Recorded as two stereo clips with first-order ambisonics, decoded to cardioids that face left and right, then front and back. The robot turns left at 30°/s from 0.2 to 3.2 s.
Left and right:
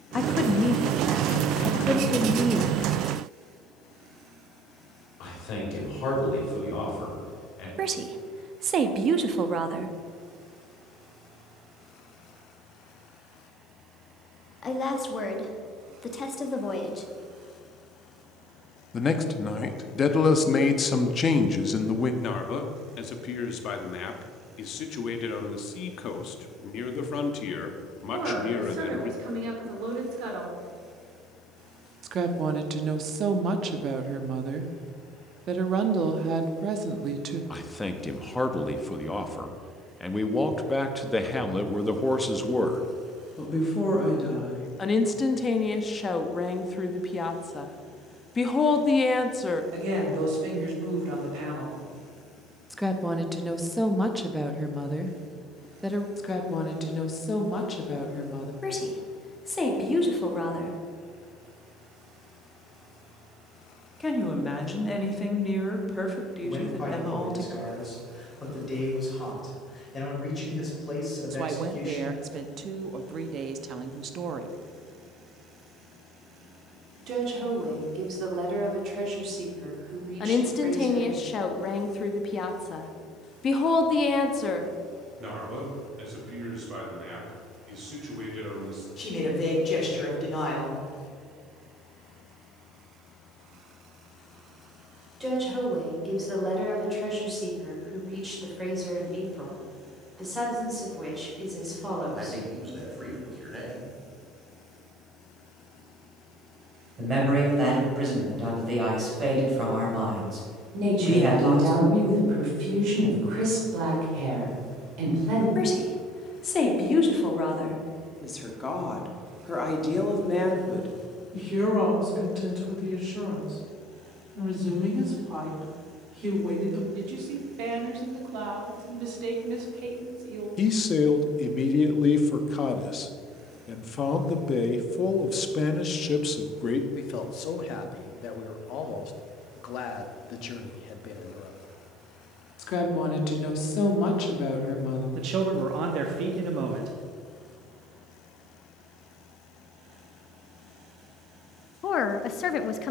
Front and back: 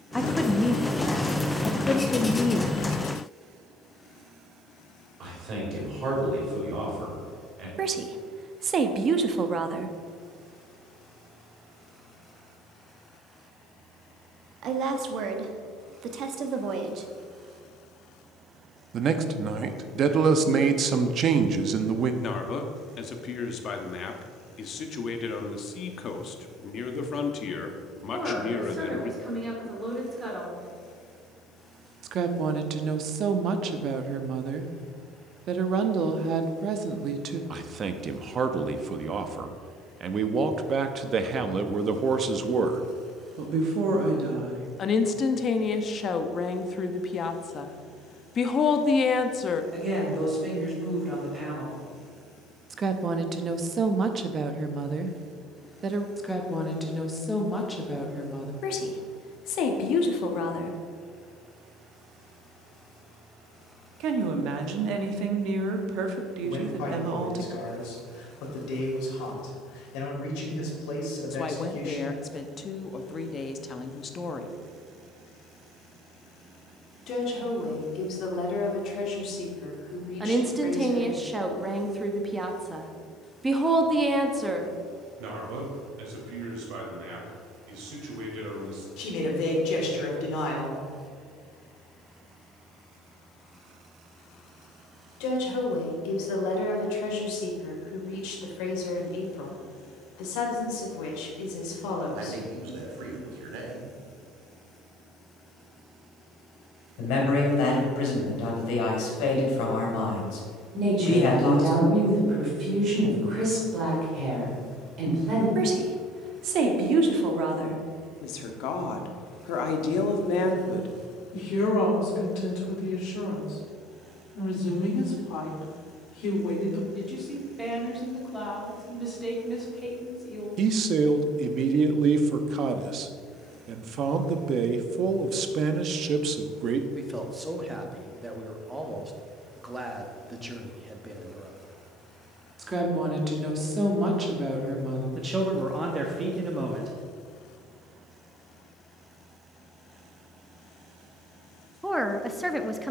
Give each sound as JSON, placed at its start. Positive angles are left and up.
{"t": 0.1, "sound": "a woman speaking", "azimuth_deg": 75, "distance_m": 0.5}
{"t": 5.2, "sound": "a man speaking", "azimuth_deg": 125, "distance_m": 3.0}
{"t": 7.8, "sound": "a woman speaking", "azimuth_deg": -130, "distance_m": 0.6}
{"t": 14.6, "sound": "a woman speaking", "azimuth_deg": 150, "distance_m": 1.0}
{"t": 18.9, "sound": "a man speaking", "azimuth_deg": 145, "distance_m": 0.6}
{"t": 22.2, "sound": "a man speaking", "azimuth_deg": 50, "distance_m": 0.9}
{"t": 28.1, "sound": "a woman speaking", "azimuth_deg": -105, "distance_m": 2.0}
{"t": 32.0, "sound": "a woman speaking", "azimuth_deg": -140, "distance_m": 0.7}
{"t": 37.5, "sound": "a man speaking", "azimuth_deg": 165, "distance_m": 0.6}
{"t": 43.4, "sound": "a woman speaking", "azimuth_deg": 165, "distance_m": 1.1}
{"t": 44.8, "sound": "a woman speaking", "azimuth_deg": 35, "distance_m": 0.6}
{"t": 49.7, "sound": "a woman speaking", "azimuth_deg": -105, "distance_m": 3.0}
{"t": 52.7, "sound": "a woman speaking", "azimuth_deg": 180, "distance_m": 0.6}
{"t": 56.2, "sound": "a woman speaking", "azimuth_deg": 80, "distance_m": 1.0}
{"t": 58.6, "sound": "a woman speaking", "azimuth_deg": 15, "distance_m": 1.2}
{"t": 64.0, "sound": "a woman speaking", "azimuth_deg": 170, "distance_m": 1.1}
{"t": 66.4, "sound": "a man speaking", "azimuth_deg": 10, "distance_m": 3.5}
{"t": 71.3, "sound": "a woman speaking", "azimuth_deg": -55, "distance_m": 0.7}
{"t": 77.1, "sound": "a woman speaking", "azimuth_deg": -45, "distance_m": 2.0}
{"t": 80.2, "sound": "a woman speaking", "azimuth_deg": 110, "distance_m": 0.8}
{"t": 85.2, "sound": "a man speaking", "azimuth_deg": -155, "distance_m": 3.0}
{"t": 89.0, "sound": "a man speaking", "azimuth_deg": 30, "distance_m": 2.5}
{"t": 95.2, "sound": "a woman speaking", "azimuth_deg": -10, "distance_m": 2.5}
{"t": 102.2, "sound": "a man speaking", "azimuth_deg": -175, "distance_m": 1.7}
{"t": 107.0, "sound": "a man speaking", "azimuth_deg": -20, "distance_m": 3.5}
{"t": 110.7, "sound": "a woman speaking", "azimuth_deg": -125, "distance_m": 3.0}
{"t": 115.5, "sound": "a woman speaking", "azimuth_deg": 150, "distance_m": 1.4}
{"t": 118.2, "sound": "a woman speaking", "azimuth_deg": 15, "distance_m": 1.3}
{"t": 121.3, "sound": "a woman speaking", "azimuth_deg": -20, "distance_m": 2.5}
{"t": 126.9, "sound": "a woman speaking", "azimuth_deg": -85, "distance_m": 2.0}
{"t": 130.6, "sound": "a man speaking", "azimuth_deg": 140, "distance_m": 0.7}
{"t": 136.9, "sound": "a man speaking", "azimuth_deg": 100, "distance_m": 0.9}
{"t": 142.6, "sound": "a woman speaking", "azimuth_deg": 110, "distance_m": 1.5}
{"t": 145.2, "sound": "a man speaking", "azimuth_deg": -110, "distance_m": 0.8}
{"t": 151.8, "sound": "a woman speaking", "azimuth_deg": 95, "distance_m": 0.5}